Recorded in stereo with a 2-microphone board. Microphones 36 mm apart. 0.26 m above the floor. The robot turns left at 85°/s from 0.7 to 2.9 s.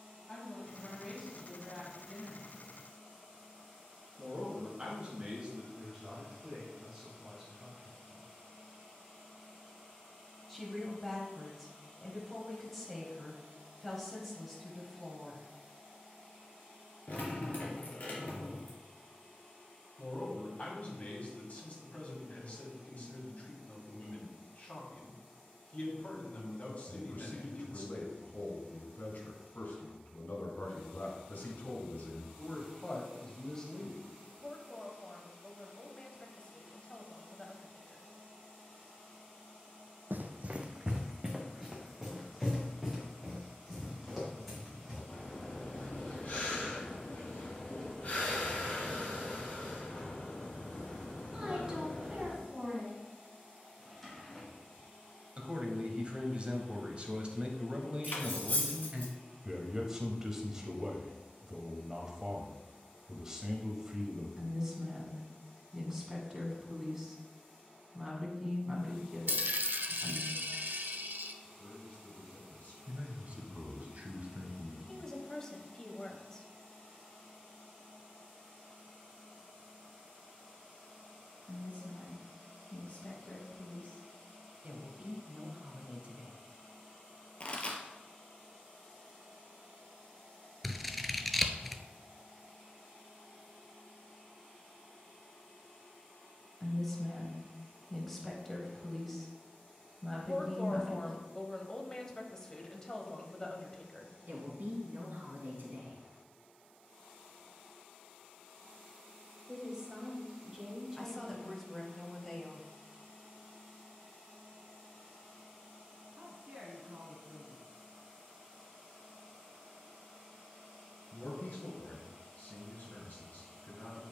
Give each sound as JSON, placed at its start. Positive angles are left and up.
{"t": 0.3, "sound": "a woman speaking", "azimuth_deg": 35, "distance_m": 1.6}
{"t": 4.2, "sound": "a man speaking", "side_deg": -25, "distance_m": 3.0}
{"t": 5.8, "sound": "a man speaking", "side_deg": -5, "distance_m": 2.5}
{"t": 10.5, "sound": "a woman speaking", "side_deg": 5, "distance_m": 1.3}
{"t": 17.1, "sound": "dripping", "side_deg": 50, "distance_m": 3.0}
{"t": 20.0, "sound": "a man speaking", "side_deg": 45, "distance_m": 1.9}
{"t": 26.9, "sound": "a man speaking", "side_deg": 55, "distance_m": 2.0}
{"t": 32.4, "sound": "a man speaking", "side_deg": 20, "distance_m": 1.2}
{"t": 34.3, "sound": "a woman speaking", "side_deg": 30, "distance_m": 1.1}
{"t": 40.1, "sound": "running footsteps", "side_deg": -65, "distance_m": 0.7}
{"t": 45.1, "sound": "breathing", "side_deg": 40, "distance_m": 3.0}
{"t": 51.3, "sound": "a woman speaking", "side_deg": -20, "distance_m": 2.0}
{"t": 53.8, "sound": "a drawer", "side_deg": 5, "distance_m": 1.7}
{"t": 55.4, "sound": "a man speaking", "side_deg": -30, "distance_m": 1.1}
{"t": 58.0, "sound": "cutlery clinking", "side_deg": 50, "distance_m": 1.5}
{"t": 59.4, "sound": "a man speaking", "side_deg": -15, "distance_m": 0.9}
{"t": 64.4, "sound": "a woman speaking", "side_deg": -15, "distance_m": 1.9}
{"t": 69.3, "sound": "a dropped coin", "side_deg": -65, "distance_m": 0.5}
{"t": 71.4, "sound": "a man speaking", "side_deg": 55, "distance_m": 3.0}
{"t": 72.9, "sound": "a man speaking", "side_deg": -40, "distance_m": 1.3}
{"t": 74.9, "sound": "a woman speaking", "side_deg": 20, "distance_m": 1.0}
{"t": 81.5, "sound": "a woman speaking", "side_deg": 45, "distance_m": 1.4}
{"t": 84.6, "sound": "a woman speaking", "side_deg": -35, "distance_m": 1.0}
{"t": 87.4, "sound": "a pop", "side_deg": 40, "distance_m": 1.3}
{"t": 90.6, "sound": "scissors", "side_deg": -5, "distance_m": 0.6}
{"t": 96.6, "sound": "a woman speaking", "side_deg": 10, "distance_m": 1.4}
{"t": 100.2, "sound": "a woman speaking", "side_deg": 20, "distance_m": 0.9}
{"t": 104.3, "sound": "a woman speaking", "side_deg": -55, "distance_m": 2.5}
{"t": 109.5, "sound": "a woman speaking", "side_deg": -15, "distance_m": 1.5}
{"t": 111.0, "sound": "a woman speaking", "side_deg": 10, "distance_m": 1.2}
{"t": 116.2, "sound": "a man speaking", "side_deg": -40, "distance_m": 2.0}
{"t": 121.1, "sound": "a man speaking", "side_deg": 60, "distance_m": 3.0}